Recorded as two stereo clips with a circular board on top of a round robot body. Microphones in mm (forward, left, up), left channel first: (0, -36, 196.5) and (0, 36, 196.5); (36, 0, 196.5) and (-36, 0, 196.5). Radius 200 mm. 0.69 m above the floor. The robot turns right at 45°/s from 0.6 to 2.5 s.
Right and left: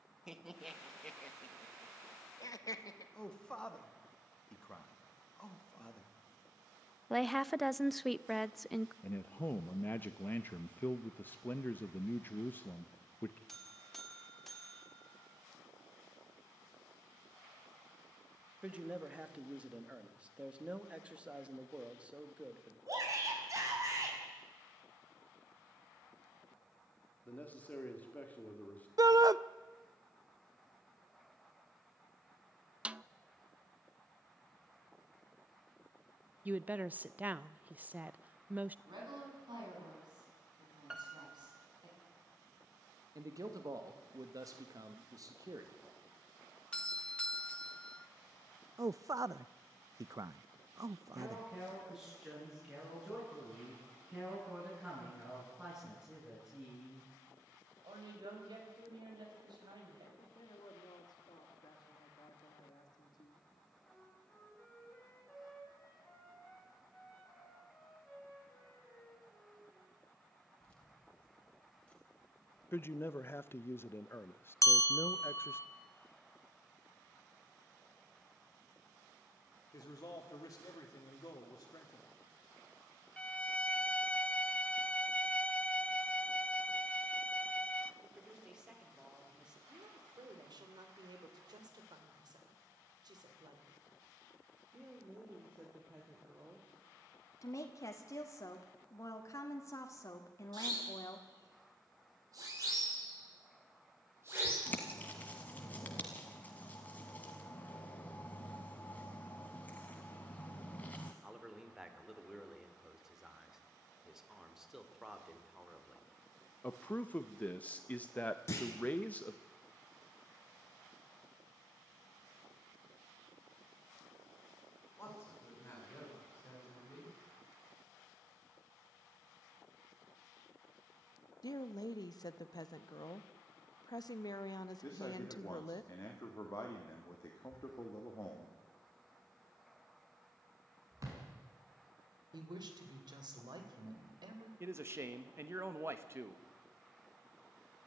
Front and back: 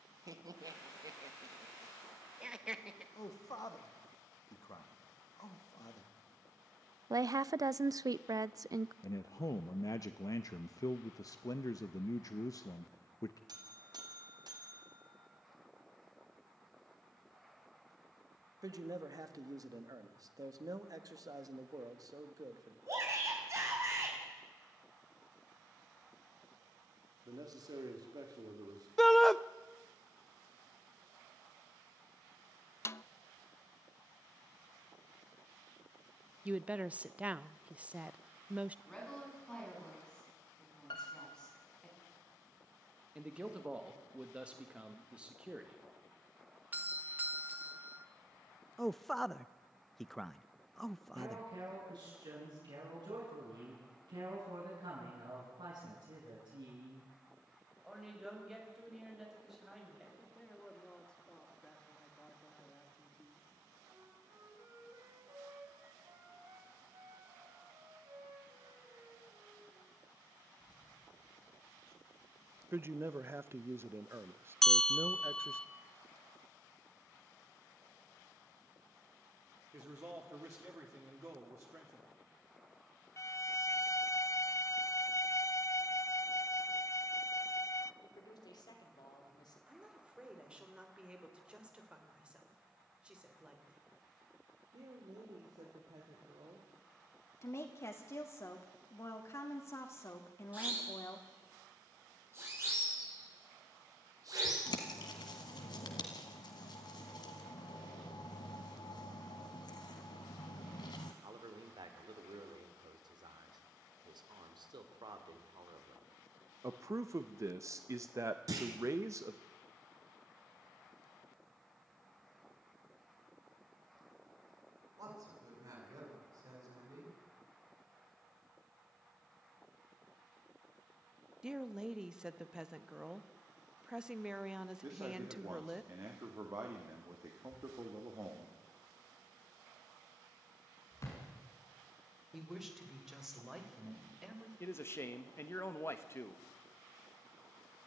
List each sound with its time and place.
0.3 s laughter: 170° left, 1.9 m; by 3.0 s 105° right, 1.9 m
3.1 s a man speaking: 15° right, 2 m
7.1 s a woman speaking: straight behind, 0.7 m
9.0 s a man speaking: 30° right, 0.8 m
13.5 s a buzzer: 175° right, 3 m
18.6 s a man speaking: 160° left, 2.0 m
22.9 s a shout: 130° left, 6 m
27.2 s a man speaking: 160° right, 2.5 m
29.0 s a shout: 85° left, 0.9 m
32.9 s a snare drum: 25° left, 0.5 m
36.5 s a woman speaking: 130° left, 0.6 m
38.9 s a woman speaking: 80° left, 7 m
40.9 s a piano: 10° left, 0.7 m
43.1 s a man speaking: 110° left, 1.8 m
46.7 s a doorbell: 150° right, 1.3 m
48.8 s a man speaking: 85° left, 0.6 m
51.1 s a man speaking: 165° left, 8.5 m
57.8 s a woman speaking: 95° left, 6.5 m
60.2 s a man speaking: 80° right, 2.5 m
63.9 s a flute: 165° right, 7 m
70.6 s keys jangling: 15° right, 3.5 m
72.7 s a man speaking: 135° right, 0.7 m
74.6 s a bell: 80° right, 1.5 m
79.7 s a man speaking: 135° right, 2.5 m
83.2 s a violin: 25° right, 0.7 m
88.0 s a man speaking: 10° left, 3.5 m
89.7 s a woman speaking: 105° left, 3.5 m
94.7 s a woman speaking: 155° left, 2.5 m
97.4 s a woman speaking: 45° right, 1.9 m
100.5 s a siren: 110° left, 7.5 m; by 104.6 s 145° left, 6 m
104.7 s a bird: 25° right, 1.2 m
111.2 s a man speaking: 170° left, 2.5 m
116.6 s a man speaking: 155° right, 1.0 m
118.5 s a clunk: 140° right, 2 m
125.0 s a man speaking: 150° right, 7 m
131.4 s a woman speaking: 100° right, 1.2 m
134.8 s a man speaking: 140° right, 2.5 m
137.5 s a thud: 50° left, 5.5 m
142.3 s a woman speaking: 95° left, 3.5 m
144.6 s a man speaking: 45° left, 1.7 m